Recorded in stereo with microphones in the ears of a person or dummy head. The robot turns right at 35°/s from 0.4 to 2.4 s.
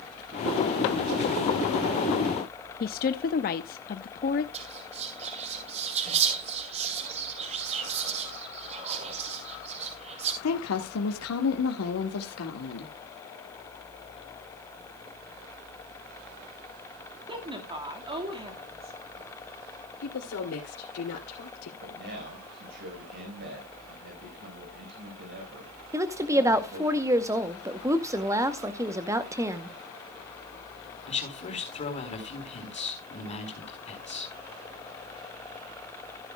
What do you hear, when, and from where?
2.8 s a woman speaking: 45° left (ahead or behind), 0.7 m
4.5 s whispering: 30° right (ahead or behind), 2.5 m
10.4 s a woman speaking: 80° left, 1.7 m
17.3 s a woman speaking: 25° right (ahead or behind), 1.9 m
20.0 s a woman speaking: 85° left, 3 m
21.8 s a man speaking: 55° right (ahead or behind), 5 m
25.9 s a woman speaking: 15° right (ahead or behind), 0.8 m
31.1 s a man speaking: 35° left (ahead or behind), 4 m